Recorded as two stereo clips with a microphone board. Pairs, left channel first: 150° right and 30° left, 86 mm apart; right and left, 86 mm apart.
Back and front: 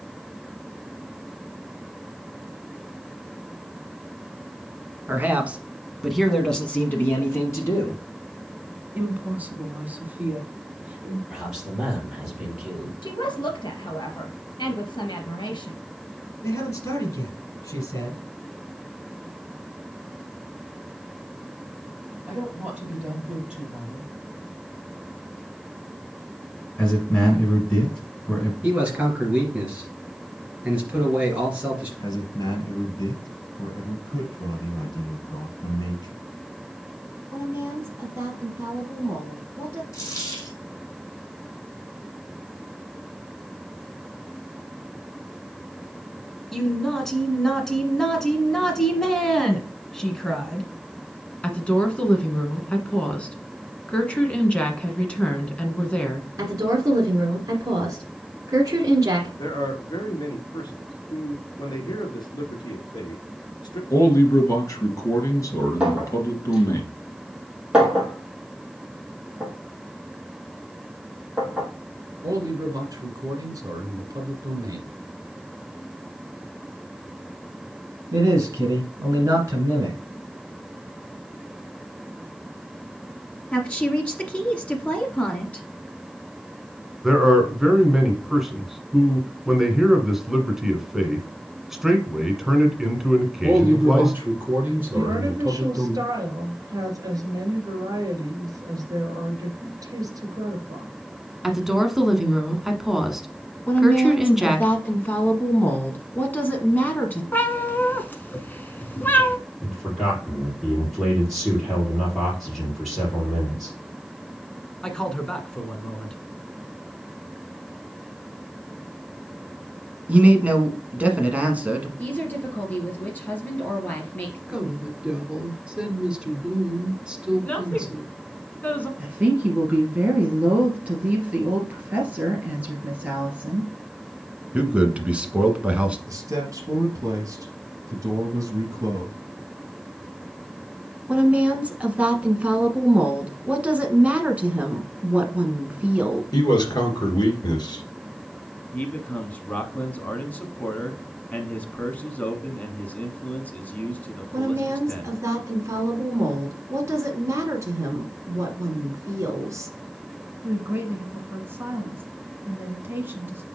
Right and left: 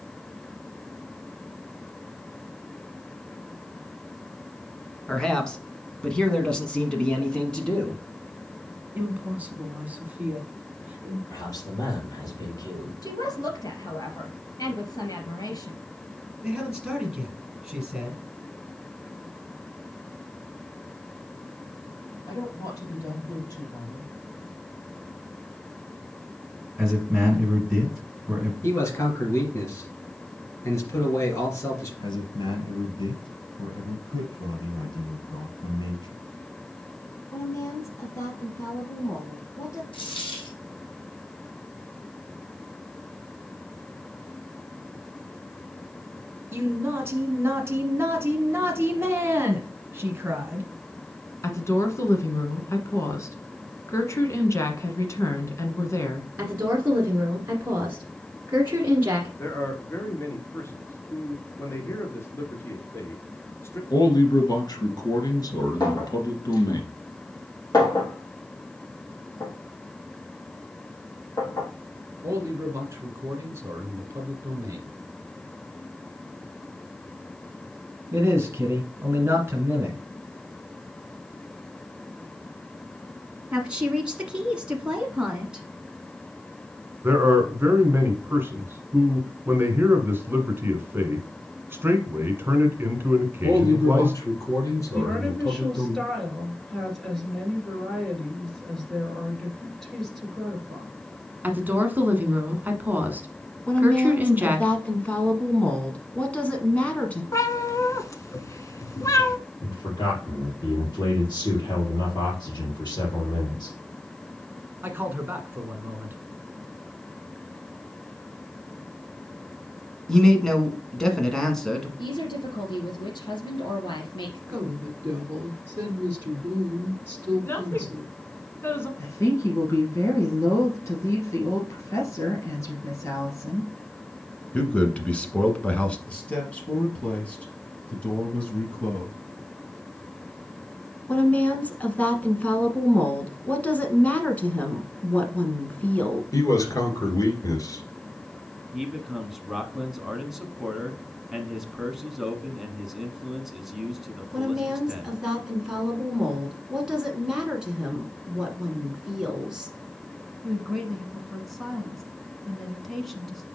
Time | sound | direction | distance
5.1 | a man speaking | 15° right | 1.3 m
8.9 | a woman speaking | 55° left | 1.1 m
11.3 | a man speaking | 50° right | 3.5 m
13.0 | a woman speaking | 125° right | 2 m
16.4 | a man speaking | 170° left | 2 m
22.3 | a woman speaking | 50° right | 4 m
26.8 | a man speaking | 155° left | 1.8 m
28.6 | a man speaking | 40° right | 3 m
32.0 | a man speaking | 105° right | 3 m
37.3 | a woman speaking | 35° right | 4 m
39.9 | a dropped coin | 95° right | 2.5 m
46.5 | a woman speaking | 130° left | 1.5 m
51.4 | a woman speaking | 85° right | 1.4 m
56.4 | a woman speaking | 35° left | 1.6 m
59.4 | a man speaking | 145° right | 1.7 m
63.9 | a man speaking | 110° right | 1.8 m
65.8 | a clink | 45° right | 3 m
72.2 | a man speaking | 45° left | 1.7 m
78.1 | a man speaking | 45° left | 2 m
83.5 | a woman speaking | 155° left | 1.1 m
87.0 | a man speaking | 115° left | 1.4 m
93.4 | a man speaking | 40° right | 4 m
94.9 | a woman speaking | 5° right | 2.5 m
101.4 | a woman speaking | 110° left | 1.0 m
103.7 | a woman speaking | 130° right | 1.3 m
107.3 | a cat meowing | 95° right | 0.8 m
109.6 | a man speaking | 60° right | 3.5 m
114.8 | a man speaking | 135° left | 1.2 m
120.1 | a man speaking | 15° right | 1.3 m
122.0 | a woman speaking | 80° right | 2.5 m
124.5 | a woman speaking | 100° left | 1.2 m
127.4 | a woman speaking | 105° right | 1.3 m
129.0 | a woman speaking | 40° right | 2.5 m
134.5 | a man speaking | 30° right | 1.1 m
136.1 | a man speaking | 20° right | 3 m
141.1 | a woman speaking | 35° right | 1.3 m
146.3 | a man speaking | 130° right | 2.0 m
148.7 | a man speaking | 170° left | 1.1 m
154.3 | a woman speaking | 10° left | 2.0 m
160.4 | a woman speaking | 5° right | 1.5 m